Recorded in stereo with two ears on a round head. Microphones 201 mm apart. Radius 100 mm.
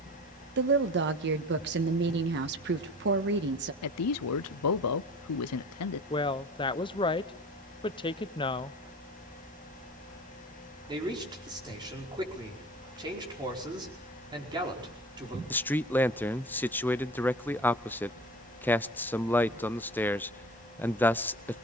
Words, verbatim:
The little dog-eared books in the meeting house proved poor reading, so At these words, Bobo, who was in attendance, Well, that was right, but take it now. They reached the station quickly, changed horses, and galloped to Ro- The street lantern, situated directly opposite, cast some light on the stairs, and thus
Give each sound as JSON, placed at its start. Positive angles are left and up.
{"t": 0.6, "sound": "a woman speaking", "side_deg": -50, "distance_m": 1.3}
{"t": 3.8, "sound": "a man speaking", "side_deg": 75, "distance_m": 0.6}
{"t": 6.1, "sound": "a woman speaking", "side_deg": 20, "distance_m": 0.8}
{"t": 10.9, "sound": "a man speaking", "side_deg": -20, "distance_m": 5.0}
{"t": 15.5, "sound": "a man speaking", "side_deg": 10, "distance_m": 0.5}